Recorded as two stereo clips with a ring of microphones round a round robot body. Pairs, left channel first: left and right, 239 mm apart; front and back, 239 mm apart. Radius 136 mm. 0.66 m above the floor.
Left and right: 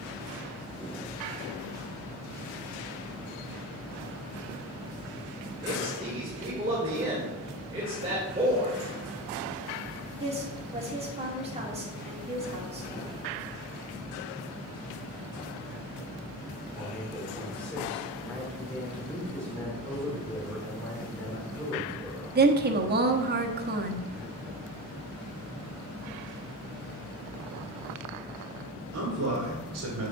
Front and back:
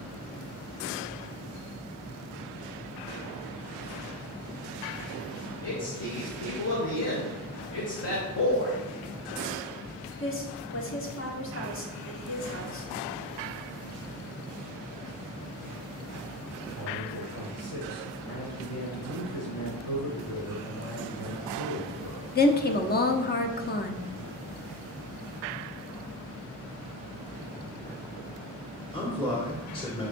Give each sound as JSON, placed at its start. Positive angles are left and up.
{"t": 5.6, "sound": "a man speaking", "azimuth_deg": -20, "distance_m": 2.0}
{"t": 10.2, "sound": "a woman speaking", "azimuth_deg": -30, "distance_m": 2.0}
{"t": 16.8, "sound": "a man speaking", "azimuth_deg": 5, "distance_m": 3.0}
{"t": 22.4, "sound": "a woman speaking", "azimuth_deg": -45, "distance_m": 1.0}
{"t": 28.9, "sound": "a man speaking", "azimuth_deg": -65, "distance_m": 2.0}